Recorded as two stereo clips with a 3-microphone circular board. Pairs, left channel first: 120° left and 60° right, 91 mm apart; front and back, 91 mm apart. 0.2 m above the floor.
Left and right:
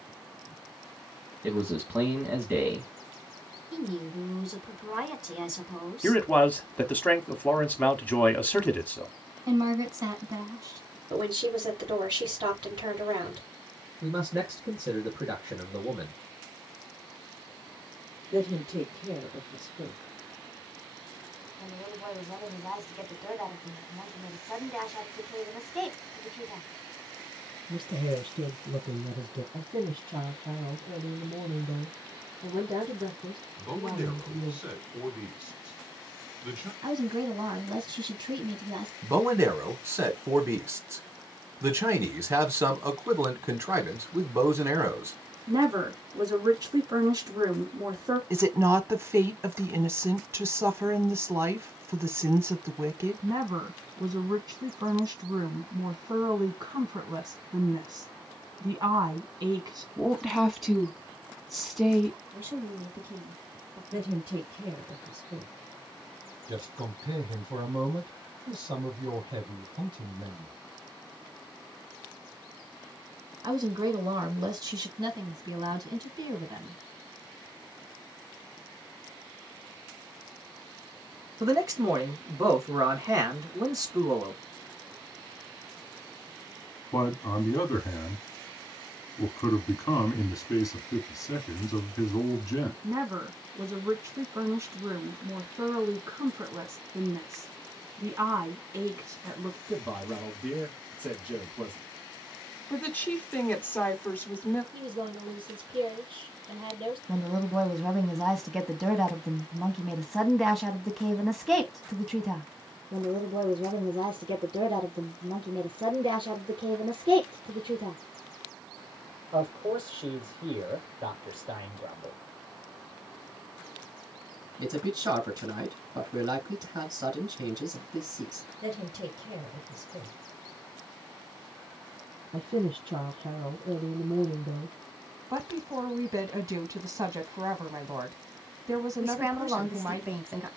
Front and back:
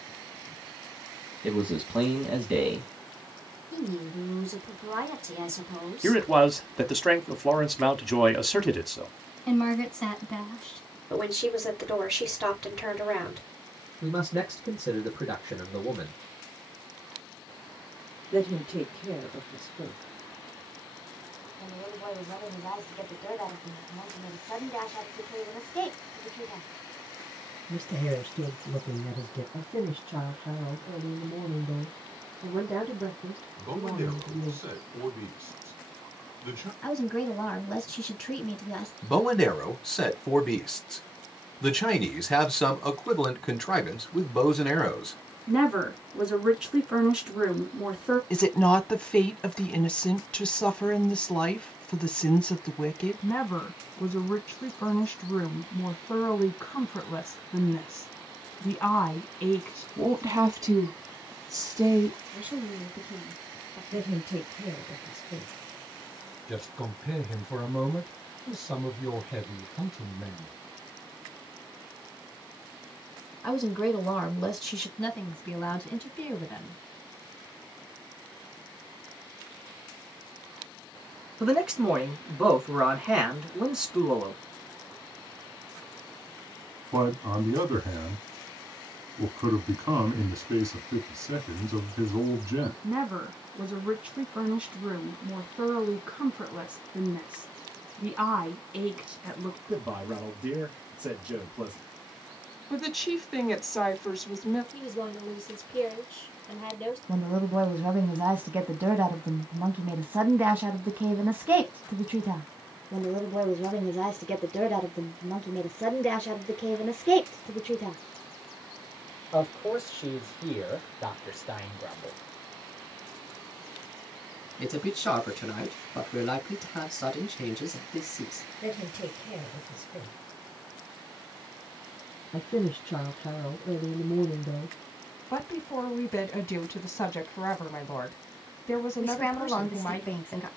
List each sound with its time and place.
1.4 s a man speaking: 115° right, 1.5 m
3.7 s a woman speaking: 140° right, 2 m
6.0 s a man speaking: 90° left, 1.0 m
9.5 s a woman speaking: 75° right, 2 m
11.1 s a woman speaking: 90° right, 3.5 m
14.0 s a man speaking: 120° right, 2 m
18.3 s a woman speaking: 105° right, 2 m
21.6 s a woman speaking: 35° left, 1.6 m
27.7 s a man speaking: 70° right, 2.5 m
29.5 s a woman speaking: 110° right, 3 m
33.6 s a man speaking: 130° right, 2 m
36.8 s a woman speaking: 80° right, 2.5 m
39.0 s a man speaking: 75° right, 1.2 m
45.5 s a woman speaking: 100° right, 2 m
48.3 s a woman speaking: 65° right, 1.1 m
53.2 s a woman speaking: 70° right, 2 m
60.0 s a woman speaking: 150° right, 1.4 m
62.3 s a woman speaking: 115° right, 1.7 m
63.9 s a woman speaking: 115° right, 2.5 m
66.5 s a man speaking: 95° right, 4 m
73.4 s a woman speaking: 85° right, 2.5 m
75.0 s a woman speaking: 70° right, 2 m
81.4 s a man speaking: 100° right, 2.0 m
86.9 s a man speaking: 150° left, 1.7 m
92.8 s a woman speaking: 105° right, 1.5 m
99.7 s a man speaking: 115° right, 1.5 m
102.7 s a woman speaking: 90° left, 1.2 m
104.7 s a woman speaking: 75° right, 3.5 m
107.1 s a woman speaking: 150° right, 1.1 m
112.9 s a woman speaking: 75° right, 3.5 m
119.3 s a man speaking: 95° right, 4 m
124.6 s a man speaking: 80° right, 2.5 m
128.6 s a woman speaking: 100° right, 4 m
132.3 s a woman speaking: 70° right, 2.5 m
135.3 s a woman speaking: 40° right, 1.2 m
139.0 s a woman speaking: 35° right, 1.1 m